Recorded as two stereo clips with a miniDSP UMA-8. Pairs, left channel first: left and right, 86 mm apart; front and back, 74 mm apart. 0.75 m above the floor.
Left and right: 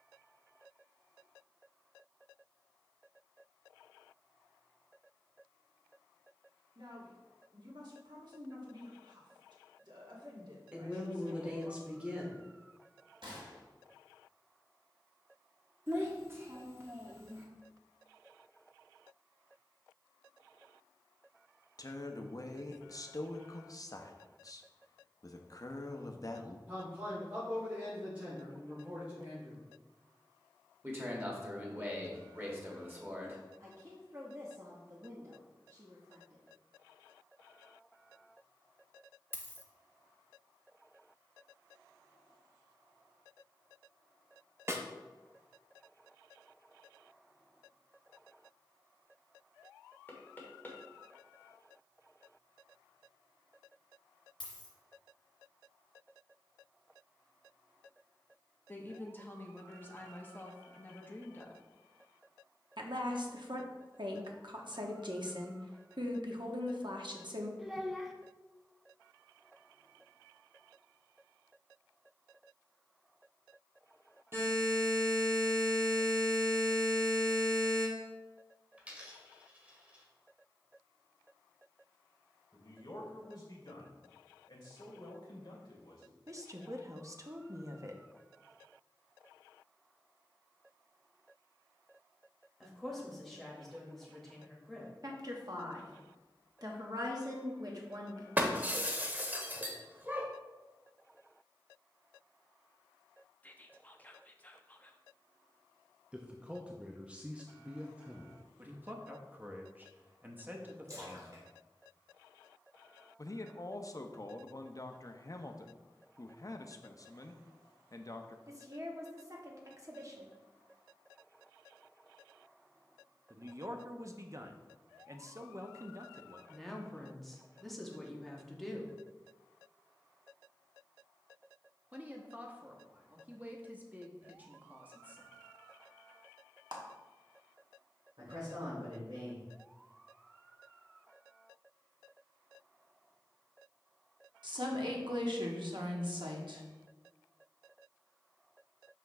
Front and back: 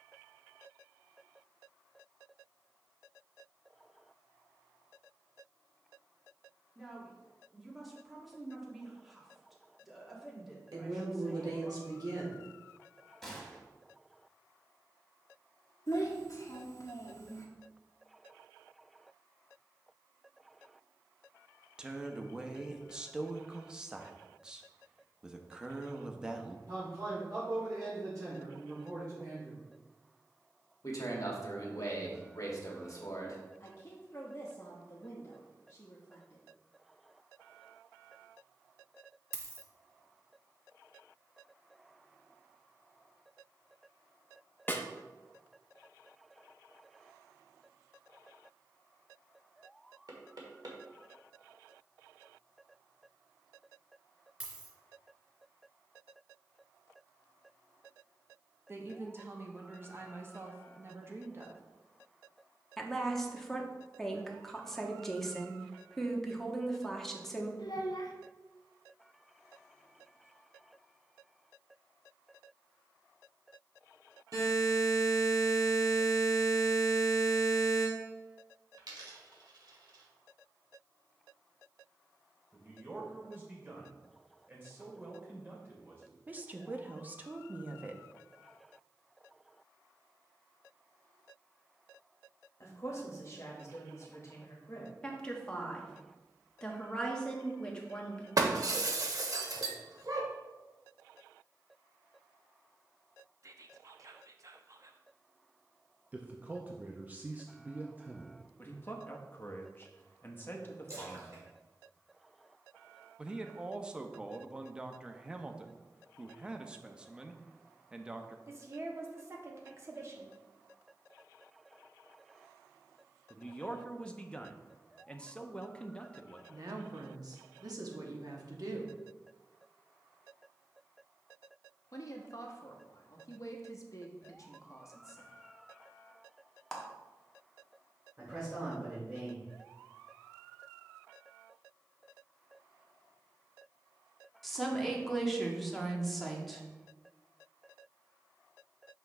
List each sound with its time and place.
6.8 s a woman speaking: 90° right, 1.7 m
10.7 s a woman speaking: 165° right, 1.9 m
13.2 s a gunshot: 85° right, 1.9 m
15.9 s a child speaking: 35° right, 1.3 m
21.8 s a woman speaking: 105° left, 0.6 m
26.7 s a man speaking: 160° right, 2.5 m
30.8 s a man speaking: 30° right, 1.5 m
33.6 s a woman speaking: 45° right, 1.0 m
39.3 s a dropped coin: 145° left, 0.7 m
44.7 s a snare drum: 50° right, 0.7 m
50.1 s knocking: 155° left, 1.3 m
54.4 s a dropped coin: 105° left, 2.5 m
58.7 s a woman speaking: 145° left, 0.9 m
62.8 s a woman speaking: 85° right, 1.0 m
67.6 s a child speaking: 5° right, 0.6 m
74.3 s a buzzer: 150° right, 3 m
78.8 s a dropped coin: 165° right, 1.3 m
82.5 s a man speaking: 120° left, 2.5 m
86.3 s a woman speaking: 125° right, 0.7 m
92.6 s a woman speaking: 5° left, 1.3 m
95.0 s a woman speaking: 75° right, 1.2 m
98.4 s breaking glass: 155° right, 0.7 m
103.4 s whispering: 155° left, 0.6 m
106.1 s a man speaking: 150° right, 0.6 m
108.6 s a man speaking: 35° right, 0.8 m
110.9 s a splash: 135° right, 2.5 m
113.2 s a man speaking: 110° left, 0.5 m
118.5 s a woman speaking: 135° right, 1.2 m
123.3 s a man speaking: 70° right, 0.5 m
126.5 s a woman speaking: 175° left, 1.1 m
131.9 s a woman speaking: 25° right, 0.8 m
136.7 s a clap: 80° right, 1.2 m
138.2 s a man speaking: 120° right, 2.5 m
144.4 s a woman speaking: 90° right, 1.2 m